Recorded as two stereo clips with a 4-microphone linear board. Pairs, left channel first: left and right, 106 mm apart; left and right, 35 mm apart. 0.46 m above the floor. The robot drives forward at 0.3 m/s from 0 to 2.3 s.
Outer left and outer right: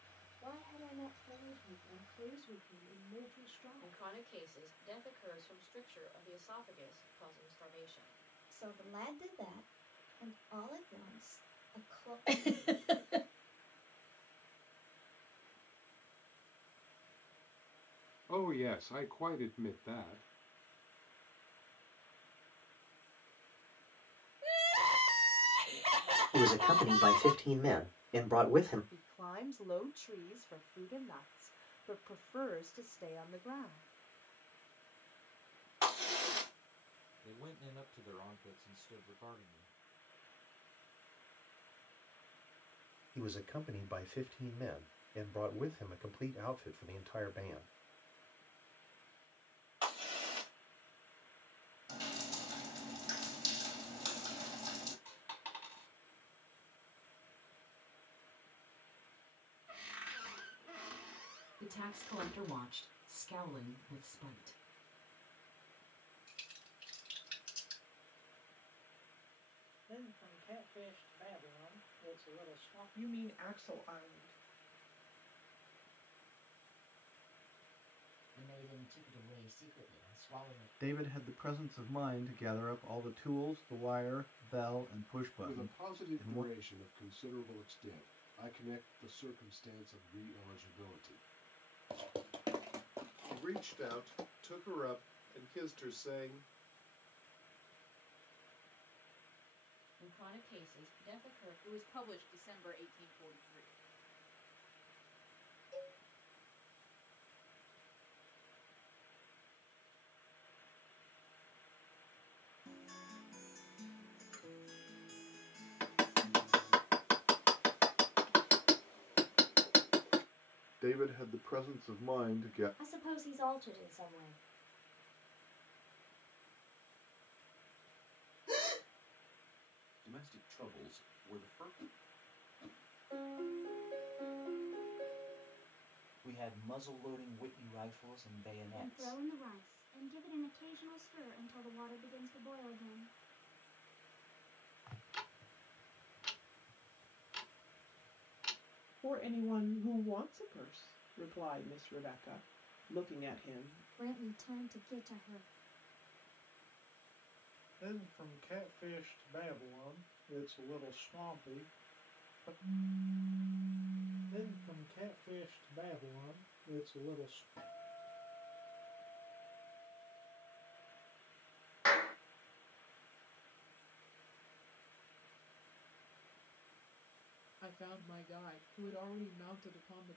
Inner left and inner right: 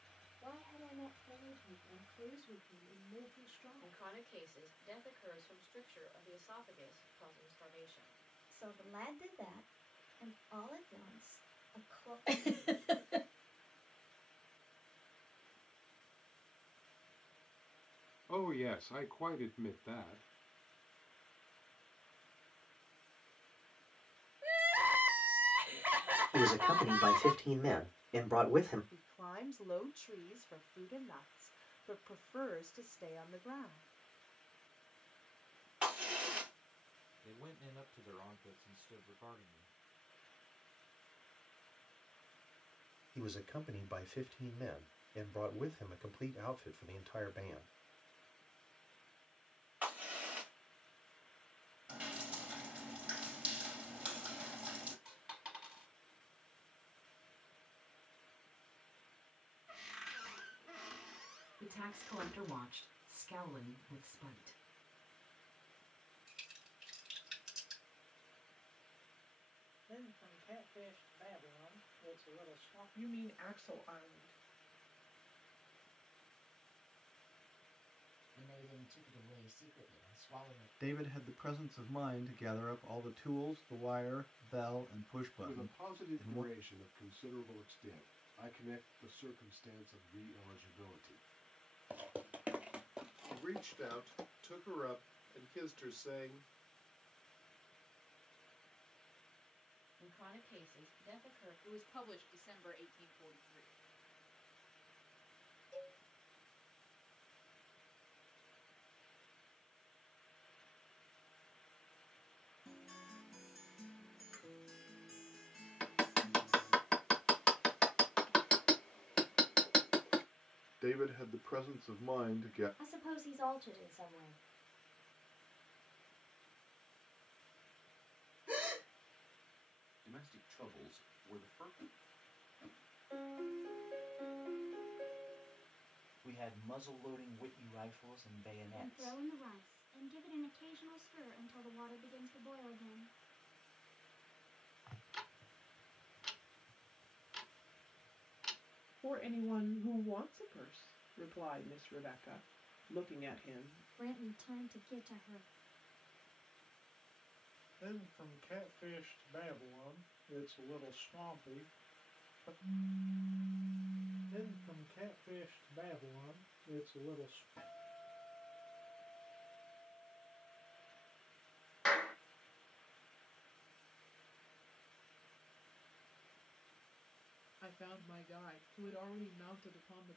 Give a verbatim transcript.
Why had I not followed him or closed with him in mortal strife? In chronic cases, death occurs from stricture of the esophagus, causing starvation. So the lad did that, and all at once, a cloak... Oh yes, I quite admit that. He was accompanied by fifteen men, and brought with him... He climbs low trees for fruit and nuts, but prefers to stay on the ground. They went in up to their armpits and stood regarding me. He was accompanied by fifteen men, and brought with him a complete outfit for the entire band. The tax collector watched, scowling with spite. Then from Catfish to Babylon, it's a little swamp. You mean Axel Island. The maiden took it away secretly and swallowed it. David had the presence of mind to gather up all the tools, the wire, the bell, and push button. With a positive duration of considerable extent, I connect the circumstance of re-eligibility. He reached out, took her up, and kissed her, saying, in chronic cases, death occurred. It was published December eighteen forty-three. David had the presence of mind to get... I suppose he's altered in some way. Domestic troubles were the first... We had muzzle-loading Whitney rifles and bayonets. And throw in the rice, and give it an occasional stir until the water begins to boil again. For anyone who wants a purse, replied Miss Rebecca, looking at him. Grant me time to get to her. Then from Catfish to Babylon, it's a little swampy. Then from Catfish to Babylon, it's a little swampy. I found my guide, who had already mounted upon the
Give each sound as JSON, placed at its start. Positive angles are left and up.
{"t": 0.4, "sound": "a woman speaking", "side_deg": -10, "distance_m": 1.5}
{"t": 3.8, "sound": "a woman speaking", "side_deg": 5, "distance_m": 1.8}
{"t": 8.5, "sound": "a woman speaking", "side_deg": -40, "distance_m": 2.0}
{"t": 12.3, "sound": "a giggle", "side_deg": 5, "distance_m": 0.9}
{"t": 18.3, "sound": "a man speaking", "side_deg": 25, "distance_m": 0.8}
{"t": 24.4, "sound": "crying", "side_deg": -75, "distance_m": 0.5}
{"t": 26.3, "sound": "a man speaking", "side_deg": -10, "distance_m": 1.6}
{"t": 28.9, "sound": "a woman speaking", "side_deg": 20, "distance_m": 0.8}
{"t": 35.8, "sound": "a crack", "side_deg": -30, "distance_m": 2.0}
{"t": 37.2, "sound": "a man speaking", "side_deg": -40, "distance_m": 1.2}
{"t": 43.1, "sound": "a man speaking", "side_deg": -15, "distance_m": 0.8}
{"t": 49.8, "sound": "a crack", "side_deg": -50, "distance_m": 1.9}
{"t": 51.9, "sound": "dripping", "side_deg": -35, "distance_m": 2.0}
{"t": 55.0, "sound": "a dropped coin", "side_deg": -20, "distance_m": 2.5}
{"t": 59.7, "sound": "a cupboard door", "side_deg": -10, "distance_m": 0.7}
{"t": 61.6, "sound": "a woman speaking", "side_deg": -55, "distance_m": 2.0}
{"t": 66.3, "sound": "a crack", "side_deg": -10, "distance_m": 1.8}
{"t": 69.9, "sound": "a man speaking", "side_deg": -15, "distance_m": 2.0}
{"t": 73.0, "sound": "a woman speaking", "side_deg": 15, "distance_m": 1.5}
{"t": 78.3, "sound": "a man speaking", "side_deg": -20, "distance_m": 3.0}
{"t": 80.8, "sound": "a man speaking", "side_deg": -15, "distance_m": 0.9}
{"t": 85.4, "sound": "a man speaking", "side_deg": -55, "distance_m": 1.9}
{"t": 91.9, "sound": "footsteps", "side_deg": -60, "distance_m": 0.8}
{"t": 93.3, "sound": "a man speaking", "side_deg": -5, "distance_m": 1.6}
{"t": 100.0, "sound": "a woman speaking", "side_deg": -65, "distance_m": 2.0}
{"t": 101.6, "sound": "a woman speaking", "side_deg": 20, "distance_m": 1.0}
{"t": 105.7, "sound": "a cowbell", "side_deg": 35, "distance_m": 1.4}
{"t": 112.7, "sound": "a guitar", "side_deg": 0, "distance_m": 1.3}
{"t": 115.8, "sound": "hammering", "side_deg": 20, "distance_m": 1.1}
{"t": 120.8, "sound": "a man speaking", "side_deg": -20, "distance_m": 0.8}
{"t": 122.8, "sound": "a woman speaking", "side_deg": -30, "distance_m": 2.0}
{"t": 128.5, "sound": "a gasp", "side_deg": -45, "distance_m": 1.6}
{"t": 130.1, "sound": "a man speaking", "side_deg": -25, "distance_m": 1.9}
{"t": 131.8, "sound": "a whoosh", "side_deg": -60, "distance_m": 2.5}
{"t": 133.1, "sound": "a piano", "side_deg": -40, "distance_m": 1.1}
{"t": 136.2, "sound": "a man speaking", "side_deg": -30, "distance_m": 2.0}
{"t": 138.7, "sound": "a woman speaking", "side_deg": -25, "distance_m": 1.3}
{"t": 144.9, "sound": "ticking", "side_deg": 5, "distance_m": 0.8}
{"t": 149.0, "sound": "a woman speaking", "side_deg": 30, "distance_m": 1.5}
{"t": 154.0, "sound": "a woman speaking", "side_deg": -35, "distance_m": 1.0}
{"t": 157.8, "sound": "a man speaking", "side_deg": 20, "distance_m": 1.6}
{"t": 162.6, "sound": "a pop", "side_deg": -75, "distance_m": 0.7}
{"t": 164.3, "sound": "a man speaking", "side_deg": -60, "distance_m": 1.5}
{"t": 167.6, "sound": "a guitar", "side_deg": 20, "distance_m": 1.8}
{"t": 171.8, "sound": "a clap", "side_deg": 10, "distance_m": 1.3}
{"t": 177.6, "sound": "a woman speaking", "side_deg": 40, "distance_m": 1.2}